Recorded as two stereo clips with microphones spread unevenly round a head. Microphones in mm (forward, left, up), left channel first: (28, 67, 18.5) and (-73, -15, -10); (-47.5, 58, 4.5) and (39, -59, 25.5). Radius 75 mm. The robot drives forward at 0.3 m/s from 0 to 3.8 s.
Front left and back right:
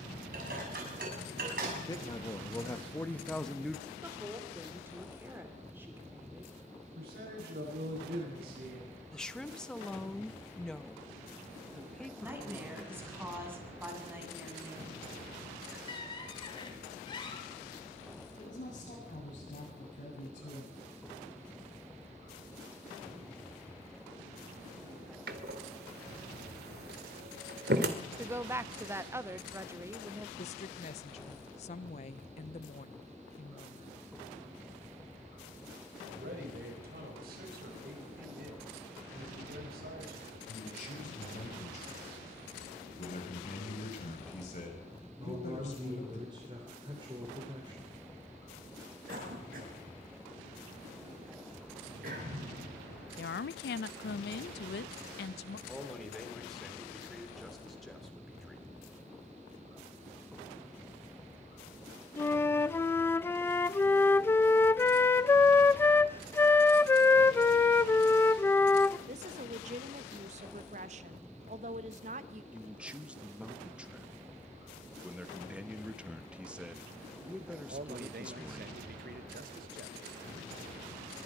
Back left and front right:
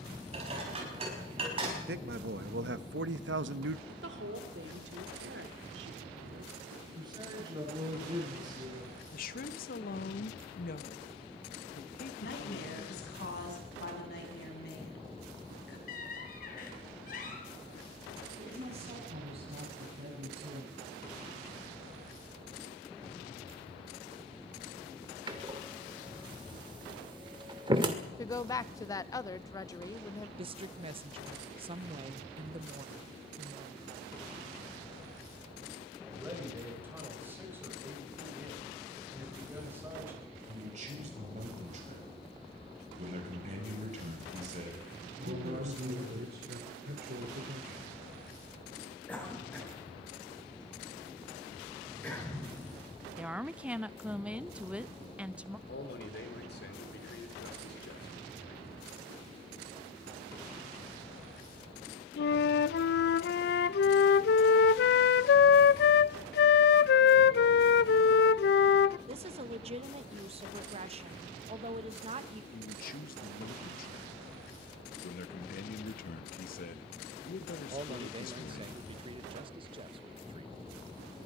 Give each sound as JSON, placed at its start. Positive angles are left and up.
{"t": 0.3, "sound": "dishes clattering", "azimuth_deg": -105, "distance_m": 6.0}
{"t": 1.9, "sound": "a man speaking", "azimuth_deg": -30, "distance_m": 1.1}
{"t": 3.9, "sound": "a woman speaking", "azimuth_deg": -65, "distance_m": 2.5}
{"t": 7.0, "sound": "a man speaking", "azimuth_deg": -115, "distance_m": 9.5}
{"t": 9.1, "sound": "a woman speaking", "azimuth_deg": 130, "distance_m": 1.4}
{"t": 12.2, "sound": "a woman speaking", "azimuth_deg": 145, "distance_m": 7.0}
{"t": 15.9, "sound": "a squeak", "azimuth_deg": 90, "distance_m": 5.0}
{"t": 18.4, "sound": "a woman speaking", "azimuth_deg": -5, "distance_m": 8.5}
{"t": 25.3, "sound": "a door slam", "azimuth_deg": -115, "distance_m": 2.0}
{"t": 28.2, "sound": "a woman speaking", "azimuth_deg": 170, "distance_m": 0.7}
{"t": 30.4, "sound": "a woman speaking", "azimuth_deg": -5, "distance_m": 0.6}
{"t": 36.0, "sound": "a man speaking", "azimuth_deg": -130, "distance_m": 6.5}
{"t": 40.5, "sound": "a man speaking", "azimuth_deg": -10, "distance_m": 6.0}
{"t": 45.2, "sound": "a man speaking", "azimuth_deg": -75, "distance_m": 3.0}
{"t": 49.1, "sound": "a cough", "azimuth_deg": -155, "distance_m": 8.5}
{"t": 53.2, "sound": "a woman speaking", "azimuth_deg": 30, "distance_m": 0.6}
{"t": 55.7, "sound": "a man speaking", "azimuth_deg": 130, "distance_m": 3.5}
{"t": 62.2, "sound": "a flute", "azimuth_deg": 115, "distance_m": 0.5}
{"t": 69.1, "sound": "a woman speaking", "azimuth_deg": -105, "distance_m": 1.1}
{"t": 72.5, "sound": "a man speaking", "azimuth_deg": 140, "distance_m": 1.4}
{"t": 77.7, "sound": "a man speaking", "azimuth_deg": -110, "distance_m": 0.5}